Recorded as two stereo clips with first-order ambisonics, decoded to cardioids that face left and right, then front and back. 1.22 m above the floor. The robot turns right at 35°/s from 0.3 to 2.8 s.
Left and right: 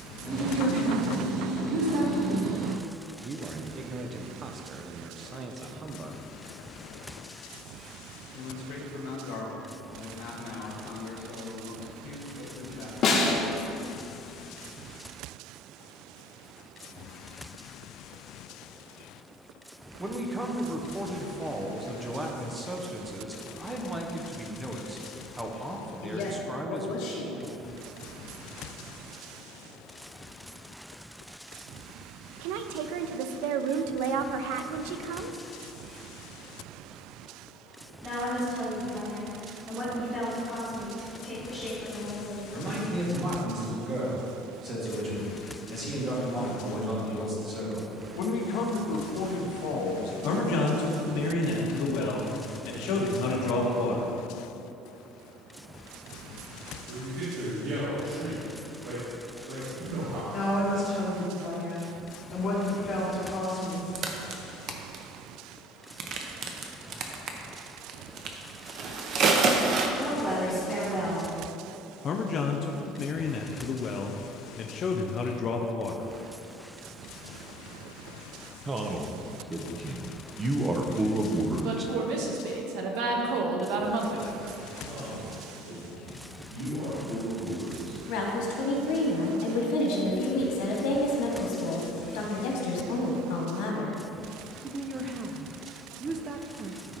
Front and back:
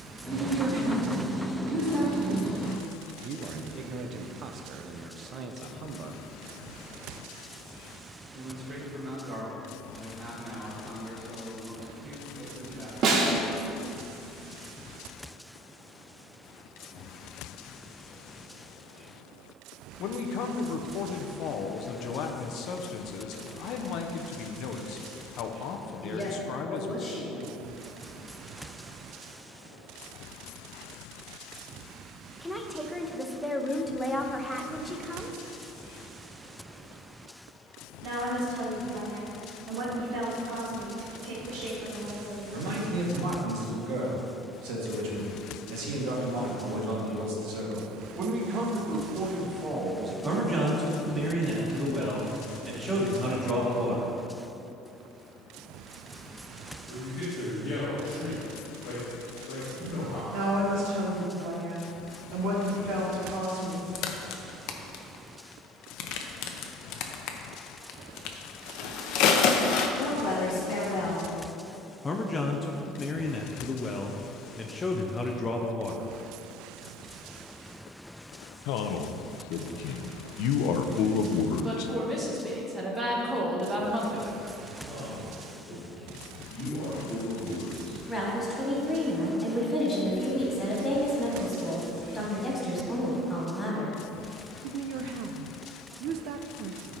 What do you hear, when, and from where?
0.3 s a woman speaking: 155° right, 2.5 m; by 2.8 s 70° right, 2.5 m
3.2 s a man speaking: 145° right, 0.6 m
8.3 s a man speaking: 115° left, 1.8 m
13.0 s a snare drum: 140° left, 1.0 m
20.0 s a man speaking: 10° right, 0.7 m
26.0 s a man speaking: 75° left, 1.6 m
32.4 s a woman speaking: 90° right, 0.6 m
38.0 s a woman speaking: 175° left, 2.5 m
42.5 s a man speaking: 160° right, 2 m
48.1 s a man speaking: 115° left, 1.3 m
50.2 s a man speaking: 110° left, 1.7 m
56.9 s a man speaking: 60° right, 2.5 m
60.3 s a woman speaking: 150° left, 2 m
64.0 s a crack: 35° right, 0.8 m
70.0 s a woman speaking: 25° right, 1.4 m
72.0 s a man speaking: 60° left, 0.5 m
78.7 s a man speaking: 15° right, 0.7 m
81.6 s a woman speaking: 105° right, 1.4 m
84.8 s a man speaking: 65° right, 3 m
88.1 s a woman speaking: 80° left, 2.5 m
94.6 s a woman speaking: 160° right, 0.6 m